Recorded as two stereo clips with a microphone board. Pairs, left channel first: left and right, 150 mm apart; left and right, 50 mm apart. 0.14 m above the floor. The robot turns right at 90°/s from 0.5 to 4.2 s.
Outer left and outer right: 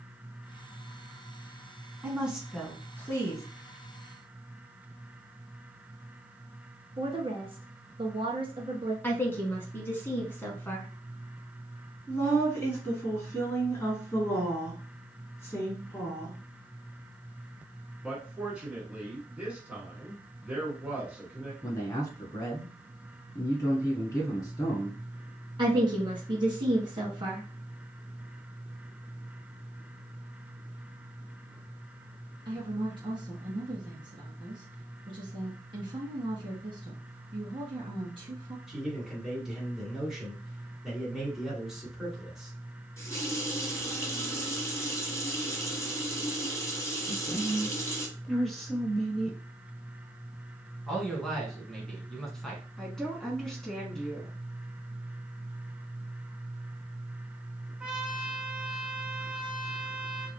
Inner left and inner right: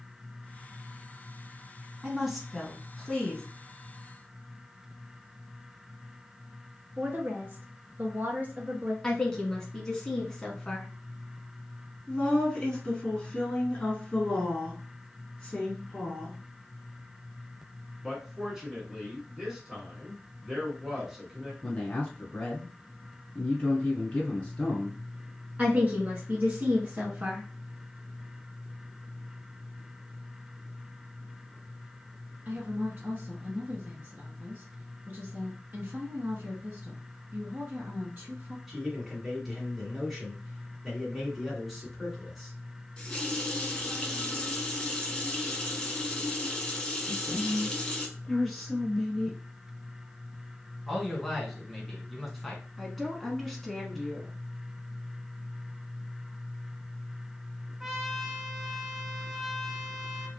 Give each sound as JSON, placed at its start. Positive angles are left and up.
{"t": 2.0, "sound": "a woman speaking", "side_deg": -10, "distance_m": 1.1}
{"t": 7.0, "sound": "a woman speaking", "side_deg": -35, "distance_m": 1.3}
{"t": 9.0, "sound": "a woman speaking", "side_deg": 15, "distance_m": 1.1}
{"t": 12.1, "sound": "a woman speaking", "side_deg": 15, "distance_m": 1.3}
{"t": 18.0, "sound": "a man speaking", "side_deg": -10, "distance_m": 1.5}
{"t": 21.6, "sound": "a man speaking", "side_deg": 25, "distance_m": 1.3}
{"t": 25.6, "sound": "a woman speaking", "side_deg": -30, "distance_m": 1.2}
{"t": 32.5, "sound": "a woman speaking", "side_deg": -35, "distance_m": 1.2}
{"t": 38.7, "sound": "a man speaking", "side_deg": 0, "distance_m": 1.7}
{"t": 43.0, "sound": "a running tap", "side_deg": 20, "distance_m": 1.0}
{"t": 47.1, "sound": "a woman speaking", "side_deg": 0, "distance_m": 1.4}
{"t": 50.9, "sound": "a man speaking", "side_deg": 0, "distance_m": 1.1}
{"t": 52.8, "sound": "a woman speaking", "side_deg": 5, "distance_m": 1.1}
{"t": 57.8, "sound": "a trumpet", "side_deg": -5, "distance_m": 0.7}